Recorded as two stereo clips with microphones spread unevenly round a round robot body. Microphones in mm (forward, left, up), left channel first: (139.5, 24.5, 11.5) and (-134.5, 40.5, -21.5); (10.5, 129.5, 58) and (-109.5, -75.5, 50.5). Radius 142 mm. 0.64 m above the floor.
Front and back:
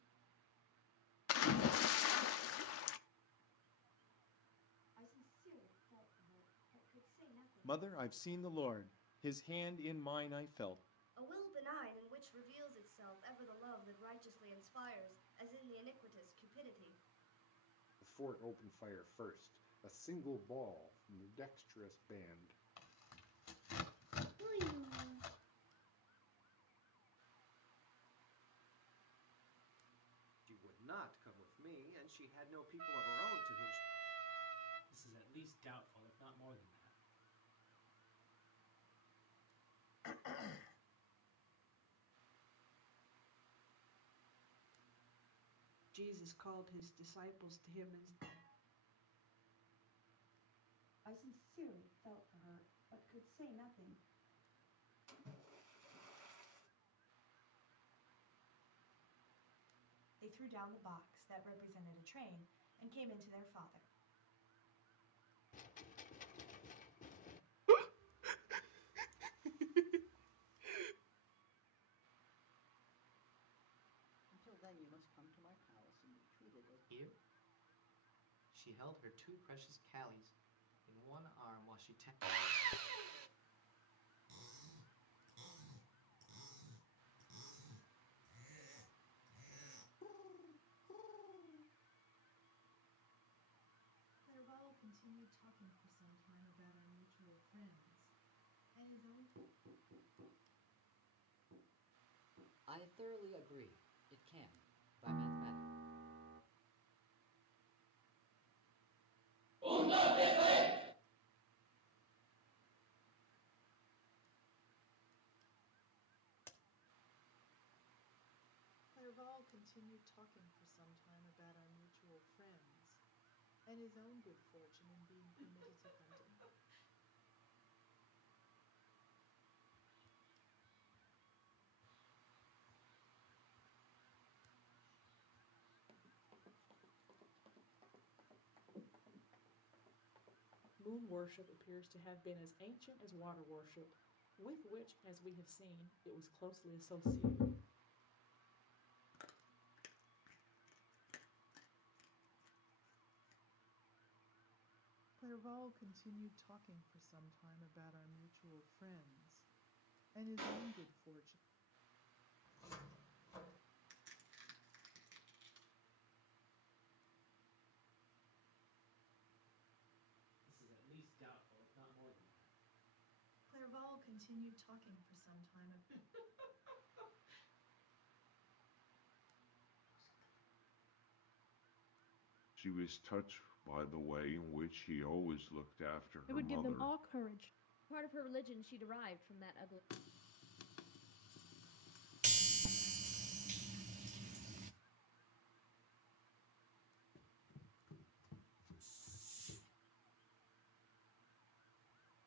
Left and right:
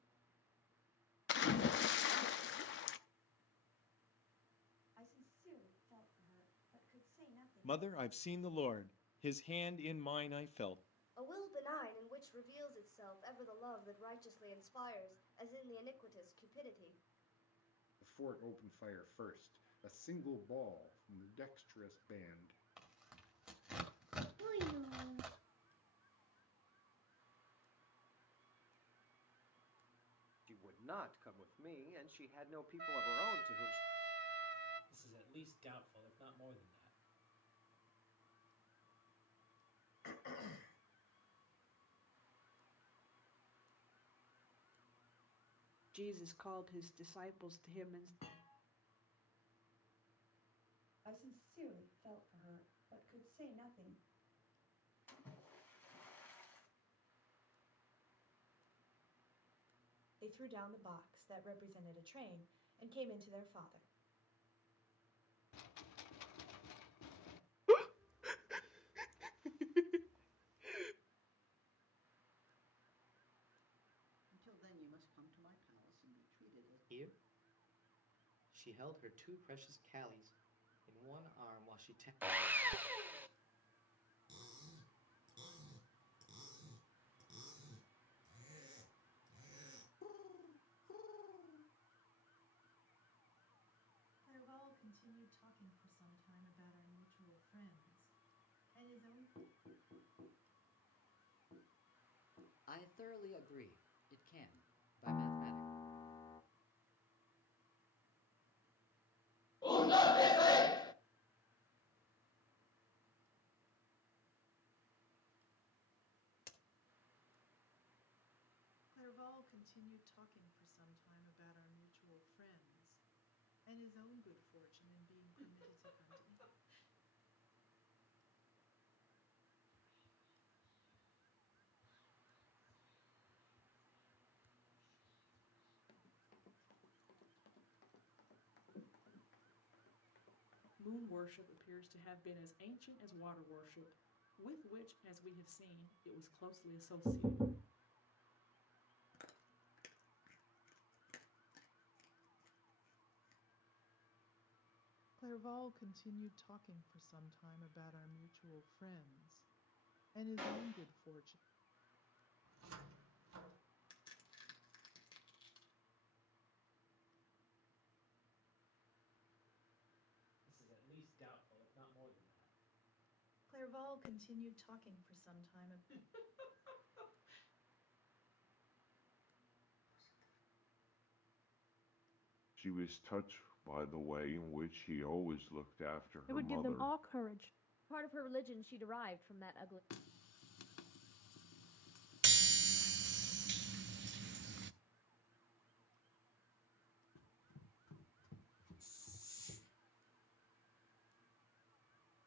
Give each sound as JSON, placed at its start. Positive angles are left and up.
{"t": 1.3, "sound": "a splash", "azimuth_deg": 30, "distance_m": 0.8}
{"t": 5.0, "sound": "a woman speaking", "azimuth_deg": 160, "distance_m": 6.5}
{"t": 7.6, "sound": "a man speaking", "azimuth_deg": 70, "distance_m": 0.6}
{"t": 11.2, "sound": "a woman speaking", "azimuth_deg": 135, "distance_m": 2.5}
{"t": 18.0, "sound": "a man speaking", "azimuth_deg": 80, "distance_m": 1.1}
{"t": 22.8, "sound": "tearing paper", "azimuth_deg": -35, "distance_m": 1.9}
{"t": 24.4, "sound": "a child speaking", "azimuth_deg": -140, "distance_m": 0.8}
{"t": 30.5, "sound": "a man speaking", "azimuth_deg": 160, "distance_m": 1.6}
{"t": 32.8, "sound": "a trumpet", "azimuth_deg": -155, "distance_m": 1.0}
{"t": 34.9, "sound": "a man speaking", "azimuth_deg": 175, "distance_m": 4.0}
{"t": 40.0, "sound": "throat clearing", "azimuth_deg": 5, "distance_m": 2.0}
{"t": 45.9, "sound": "a woman speaking", "azimuth_deg": 155, "distance_m": 1.4}
{"t": 48.2, "sound": "a thud", "azimuth_deg": 125, "distance_m": 2.5}
{"t": 51.0, "sound": "a woman speaking", "azimuth_deg": 175, "distance_m": 4.5}
{"t": 55.1, "sound": "a splash", "azimuth_deg": 140, "distance_m": 2.5}
{"t": 60.2, "sound": "a woman speaking", "azimuth_deg": 170, "distance_m": 3.0}
{"t": 65.5, "sound": "a rattle", "azimuth_deg": 60, "distance_m": 0.8}
{"t": 67.7, "sound": "a giggle", "azimuth_deg": 150, "distance_m": 0.6}
{"t": 74.3, "sound": "a man speaking", "azimuth_deg": -90, "distance_m": 2.0}
{"t": 76.9, "sound": "a man speaking", "azimuth_deg": -175, "distance_m": 2.0}
{"t": 82.2, "sound": "sawing", "azimuth_deg": 160, "distance_m": 0.9}
{"t": 84.3, "sound": "cutlery clinking", "azimuth_deg": 165, "distance_m": 7.0}
{"t": 90.0, "sound": "a bird", "azimuth_deg": 50, "distance_m": 0.6}
{"t": 94.2, "sound": "a woman speaking", "azimuth_deg": 145, "distance_m": 5.0}
{"t": 99.3, "sound": "knocking", "azimuth_deg": 130, "distance_m": 5.5}
{"t": 102.7, "sound": "a man speaking", "azimuth_deg": 110, "distance_m": 2.0}
{"t": 105.1, "sound": "a piano", "azimuth_deg": 135, "distance_m": 1.3}
{"t": 109.6, "sound": "a shout", "azimuth_deg": 125, "distance_m": 1.1}
{"t": 116.5, "sound": "a crack", "azimuth_deg": 85, "distance_m": 1.3}
{"t": 118.9, "sound": "a woman speaking", "azimuth_deg": 75, "distance_m": 2.0}
{"t": 125.4, "sound": "a giggle", "azimuth_deg": 145, "distance_m": 10.0}
{"t": 129.7, "sound": "whispering", "azimuth_deg": 105, "distance_m": 1.8}
{"t": 135.9, "sound": "running footsteps", "azimuth_deg": 110, "distance_m": 0.7}
{"t": 140.8, "sound": "a woman speaking", "azimuth_deg": 75, "distance_m": 2.0}
{"t": 147.1, "sound": "knocking", "azimuth_deg": -50, "distance_m": 0.5}
{"t": 149.1, "sound": "chewing", "azimuth_deg": 15, "distance_m": 1.3}
{"t": 155.2, "sound": "a woman speaking", "azimuth_deg": 120, "distance_m": 0.7}
{"t": 160.4, "sound": "a gunshot", "azimuth_deg": 155, "distance_m": 6.5}
{"t": 162.4, "sound": "a cupboard door", "azimuth_deg": -85, "distance_m": 1.4}
{"t": 163.9, "sound": "a crack", "azimuth_deg": 130, "distance_m": 3.5}
{"t": 170.5, "sound": "a man speaking", "azimuth_deg": 130, "distance_m": 4.5}
{"t": 173.5, "sound": "a woman speaking", "azimuth_deg": 145, "distance_m": 3.0}
{"t": 175.9, "sound": "a giggle", "azimuth_deg": 140, "distance_m": 8.0}
{"t": 179.9, "sound": "whispering", "azimuth_deg": 20, "distance_m": 2.5}
{"t": 182.6, "sound": "a man speaking", "azimuth_deg": -20, "distance_m": 0.6}
{"t": 186.3, "sound": "a woman speaking", "azimuth_deg": -10, "distance_m": 0.5}
{"t": 187.9, "sound": "a woman speaking", "azimuth_deg": -10, "distance_m": 0.5}
{"t": 189.9, "sound": "a running tap", "azimuth_deg": 35, "distance_m": 0.8}
{"t": 192.2, "sound": "a chime", "azimuth_deg": -135, "distance_m": 0.6}
{"t": 197.2, "sound": "running footsteps", "azimuth_deg": 50, "distance_m": 2.5}
{"t": 198.8, "sound": "a hiss", "azimuth_deg": 135, "distance_m": 5.0}